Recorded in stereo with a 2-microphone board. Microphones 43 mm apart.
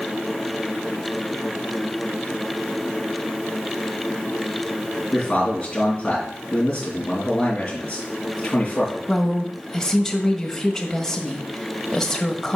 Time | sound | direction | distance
5.1 | a man speaking | 15° left (ahead or behind) | 3 m
9.1 | a woman speaking | 10° left (ahead or behind) | 1.4 m